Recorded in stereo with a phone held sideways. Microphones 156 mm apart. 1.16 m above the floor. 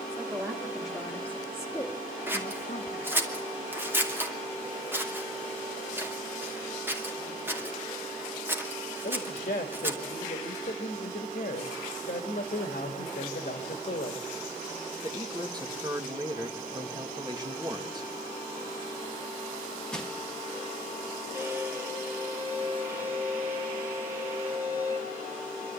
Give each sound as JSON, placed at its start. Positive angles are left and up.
{"t": 0.1, "sound": "a woman speaking", "side_deg": -10, "distance_m": 4.0}
{"t": 2.3, "sound": "scissors", "side_deg": -15, "distance_m": 2.0}
{"t": 9.0, "sound": "a man speaking", "side_deg": 90, "distance_m": 1.7}
{"t": 15.0, "sound": "a man speaking", "side_deg": -25, "distance_m": 1.8}
{"t": 19.9, "sound": "crushing", "side_deg": 5, "distance_m": 1.7}
{"t": 21.3, "sound": "a violin", "side_deg": -15, "distance_m": 3.0}